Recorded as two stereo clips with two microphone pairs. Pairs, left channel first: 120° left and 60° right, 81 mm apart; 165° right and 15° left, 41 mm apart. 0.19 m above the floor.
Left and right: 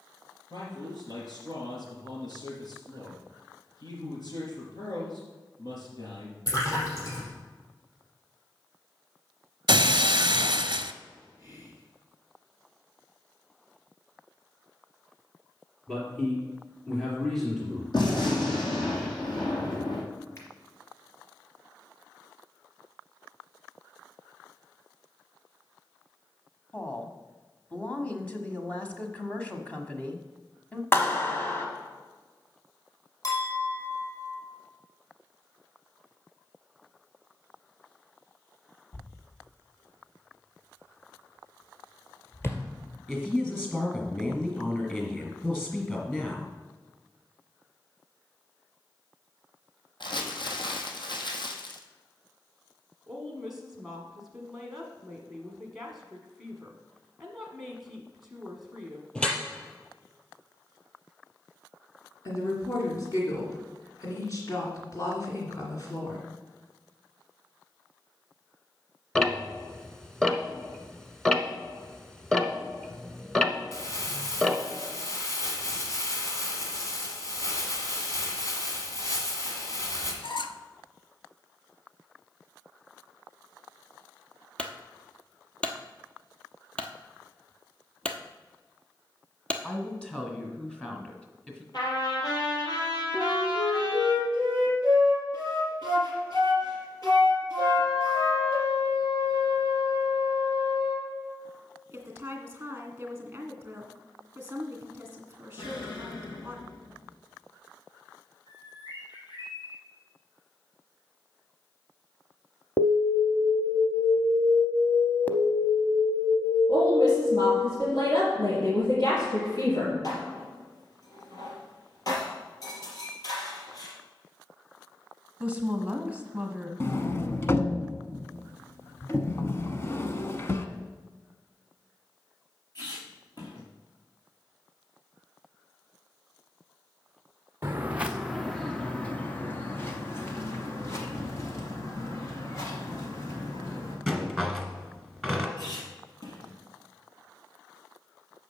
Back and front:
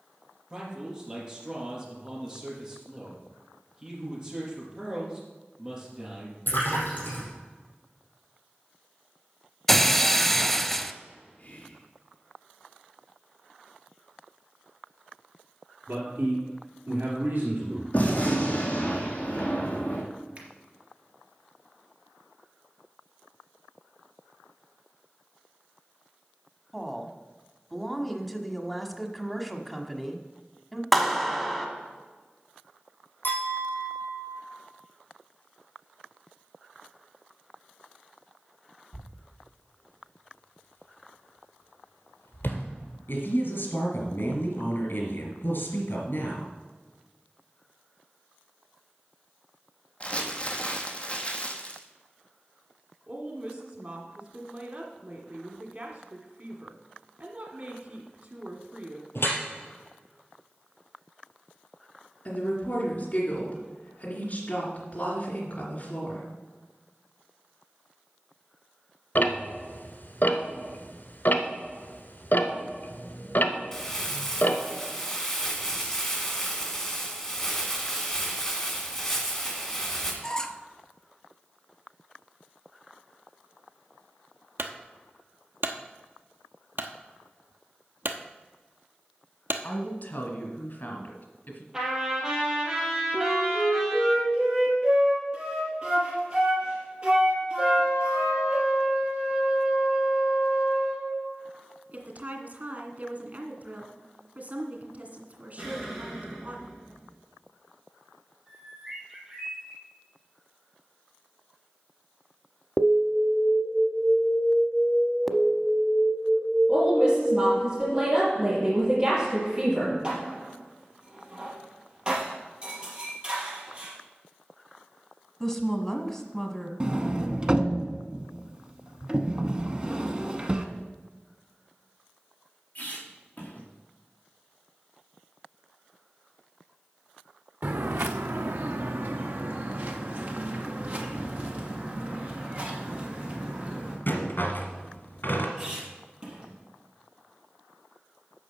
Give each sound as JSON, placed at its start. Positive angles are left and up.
{"t": 0.5, "sound": "a man speaking", "azimuth_deg": 85, "distance_m": 3.5}
{"t": 6.5, "sound": "a splash", "azimuth_deg": 165, "distance_m": 4.5}
{"t": 9.7, "sound": "breaking glass", "azimuth_deg": -80, "distance_m": 0.5}
{"t": 11.4, "sound": "whispering", "azimuth_deg": 155, "distance_m": 3.5}
{"t": 15.9, "sound": "a man speaking", "azimuth_deg": 40, "distance_m": 3.0}
{"t": 17.9, "sound": "a gunshot", "azimuth_deg": 145, "distance_m": 3.0}
{"t": 20.4, "sound": "a finger snap", "azimuth_deg": 70, "distance_m": 2.5}
{"t": 26.7, "sound": "a woman speaking", "azimuth_deg": 105, "distance_m": 1.2}
{"t": 30.9, "sound": "a clap", "azimuth_deg": 110, "distance_m": 1.3}
{"t": 33.2, "sound": "a clink", "azimuth_deg": 170, "distance_m": 5.5}
{"t": 38.9, "sound": "a thud", "azimuth_deg": 180, "distance_m": 1.9}
{"t": 43.1, "sound": "a woman speaking", "azimuth_deg": -170, "distance_m": 3.5}
{"t": 50.0, "sound": "crumpling", "azimuth_deg": 140, "distance_m": 1.4}
{"t": 53.1, "sound": "a woman speaking", "azimuth_deg": 30, "distance_m": 1.3}
{"t": 59.1, "sound": "dripping", "azimuth_deg": -165, "distance_m": 4.0}
{"t": 62.2, "sound": "a woman speaking", "azimuth_deg": 155, "distance_m": 2.5}
{"t": 69.2, "sound": "ticking", "azimuth_deg": -155, "distance_m": 1.1}
{"t": 73.7, "sound": "crumpling", "azimuth_deg": 125, "distance_m": 2.0}
{"t": 80.2, "sound": "a squeak", "azimuth_deg": 125, "distance_m": 0.7}
{"t": 84.6, "sound": "a clunk", "azimuth_deg": 45, "distance_m": 0.9}
{"t": 89.6, "sound": "a woman speaking", "azimuth_deg": -165, "distance_m": 2.0}
{"t": 91.7, "sound": "a trumpet", "azimuth_deg": 90, "distance_m": 3.5}
{"t": 93.1, "sound": "a flute", "azimuth_deg": 80, "distance_m": 4.5}
{"t": 97.6, "sound": "a trumpet", "azimuth_deg": 85, "distance_m": 4.0}
{"t": 101.9, "sound": "a woman speaking", "azimuth_deg": 0, "distance_m": 2.0}
{"t": 105.6, "sound": "an explosion", "azimuth_deg": 105, "distance_m": 4.0}
{"t": 108.5, "sound": "a bird", "azimuth_deg": 95, "distance_m": 2.5}
{"t": 112.8, "sound": "an alarm", "azimuth_deg": 115, "distance_m": 0.7}
{"t": 116.7, "sound": "a woman speaking", "azimuth_deg": 80, "distance_m": 4.0}
{"t": 120.0, "sound": "dishes clattering", "azimuth_deg": 80, "distance_m": 3.0}
{"t": 125.4, "sound": "a woman speaking", "azimuth_deg": -105, "distance_m": 1.2}
{"t": 126.8, "sound": "a sliding door", "azimuth_deg": 75, "distance_m": 0.8}
{"t": 132.8, "sound": "a squeak", "azimuth_deg": 155, "distance_m": 2.5}
{"t": 137.6, "sound": "footsteps", "azimuth_deg": -5, "distance_m": 0.7}
{"t": 144.1, "sound": "a rattle", "azimuth_deg": -155, "distance_m": 1.6}
{"t": 145.6, "sound": "a squeak", "azimuth_deg": 85, "distance_m": 3.5}